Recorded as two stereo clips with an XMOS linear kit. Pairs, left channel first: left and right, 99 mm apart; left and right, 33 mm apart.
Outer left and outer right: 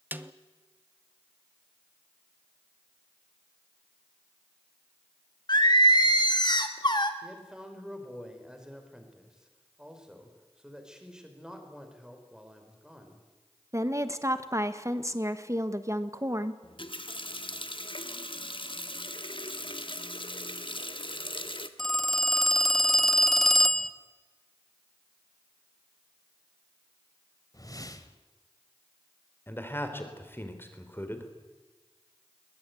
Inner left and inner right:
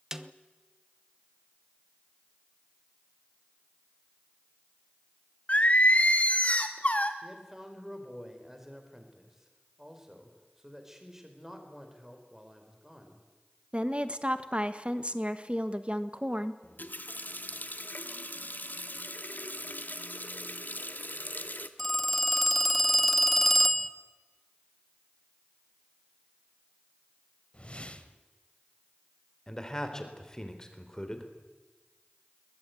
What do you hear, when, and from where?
0.1 s a snare drum: 20° right (ahead or behind), 0.9 m
5.5 s singing: 50° left (ahead or behind), 1.9 m
7.2 s a man speaking: 5° right (ahead or behind), 4 m
13.7 s a woman speaking: 30° right (ahead or behind), 1.5 m
16.6 s a running tap: 60° left (ahead or behind), 1.3 m
21.8 s a phone ringing: 5° left (ahead or behind), 1.2 m
27.5 s a whoosh: 35° left (ahead or behind), 1.4 m
29.5 s a man speaking: 20° left (ahead or behind), 3.5 m